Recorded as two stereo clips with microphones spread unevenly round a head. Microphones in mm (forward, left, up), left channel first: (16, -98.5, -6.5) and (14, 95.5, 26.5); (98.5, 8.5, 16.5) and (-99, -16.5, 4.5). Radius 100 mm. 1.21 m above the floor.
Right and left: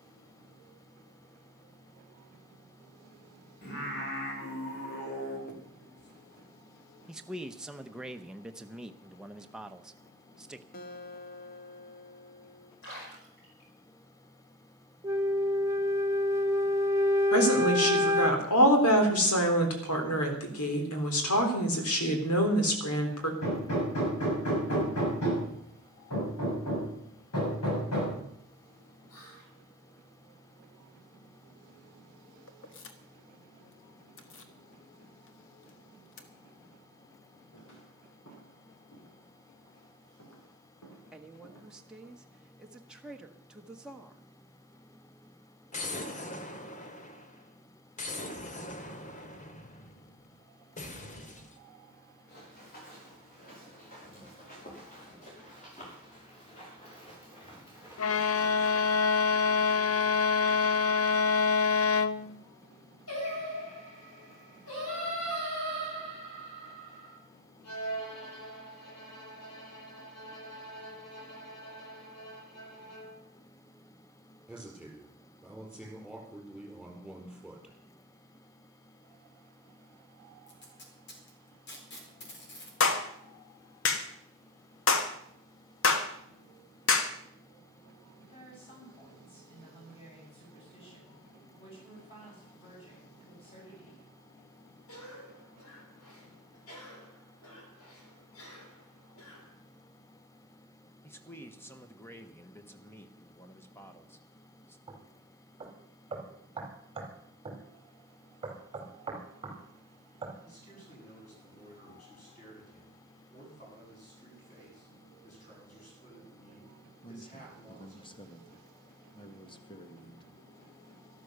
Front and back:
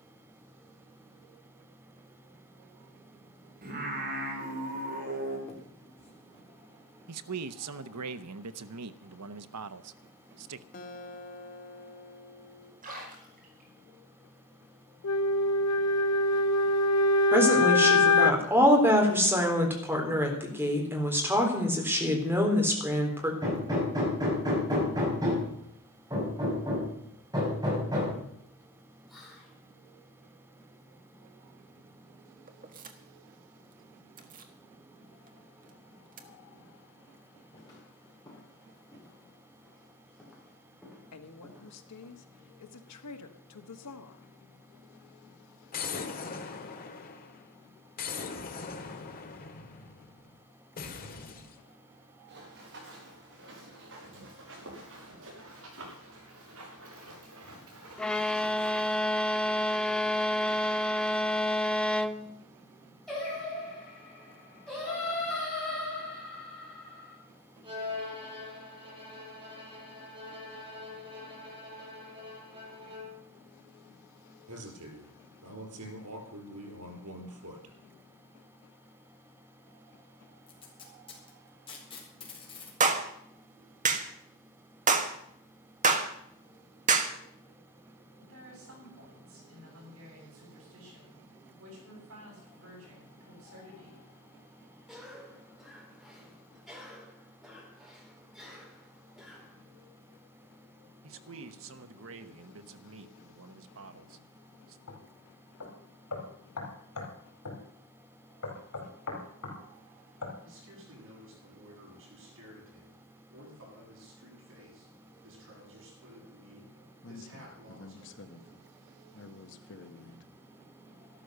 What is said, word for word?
He squeezed some of the gravy and bits of meat into one of his bottles. Sticky. Presently, she forgot all about her silent partner at the gate and was talking as if she had known this grand per... Anyone who stays is a traitor to the Tsar. Hesitated, balancing awkwardly on one foot. There are some moments in the Hungarian superstition which move fast verging on absurdity. He squeezed some of the gravy and bits of meat into one of his bottles. He scarcely noticed the lawyer was too scared of him, nor thought of his street face, his trousers split at the knee, his hat on his head. I was very neat.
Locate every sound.
3.6 s singing: 130° right, 4.5 m
5.5 s a finger snap: 55° right, 3 m
7.1 s a man speaking: 175° left, 0.8 m
10.7 s a guitar: 45° right, 1.3 m
12.8 s a splash: 125° right, 5.5 m
15.0 s a flute: 10° left, 1.0 m
17.3 s a woman speaking: 95° right, 3.5 m
23.4 s hammering: 100° right, 7 m
29.1 s whispering: 85° right, 4.5 m
32.5 s keys jangling: 120° right, 1.5 m
37.5 s footsteps: 65° right, 7 m; by 42.1 s 95° right, 5 m
41.1 s a woman speaking: 5° left, 1.6 m
45.7 s an explosion: 35° right, 1.7 m
52.3 s running footsteps: 135° right, 7.5 m; by 59.0 s 165° right, 6 m
58.0 s a violin: 75° right, 0.7 m
63.1 s singing: 80° right, 9.5 m
67.6 s a violin: 105° right, 7 m
74.5 s a man speaking: straight behind, 4.5 m
80.5 s tape being pulled: 60° right, 4 m
82.8 s a clap: 120° right, 1.4 m
88.2 s a woman speaking: 150° right, 7.5 m
94.9 s a cough: 85° right, 4.5 m
101.0 s a man speaking: 165° right, 1.3 m
104.9 s knocking: 25° left, 4.5 m
110.4 s a man speaking: 145° right, 8 m
117.0 s a man speaking: 25° right, 1.6 m